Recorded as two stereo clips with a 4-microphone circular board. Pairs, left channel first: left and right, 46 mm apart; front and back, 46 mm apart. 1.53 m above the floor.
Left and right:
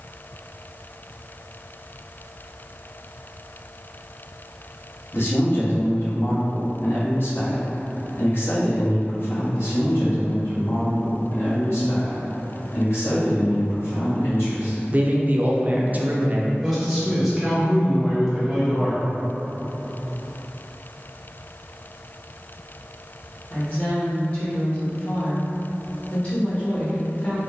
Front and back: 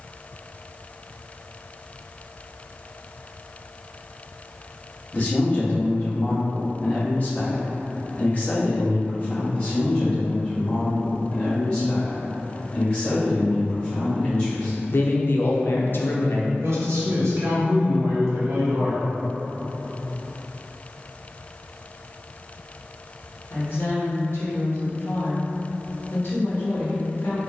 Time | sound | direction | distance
5.1 | a man speaking | 55° left | 1.1 m
9.5 | a man speaking | 65° left | 1.7 m
14.9 | a man speaking | 35° right | 0.5 m
16.6 | a man speaking | 170° right | 1.2 m
23.5 | a woman speaking | 35° left | 1.4 m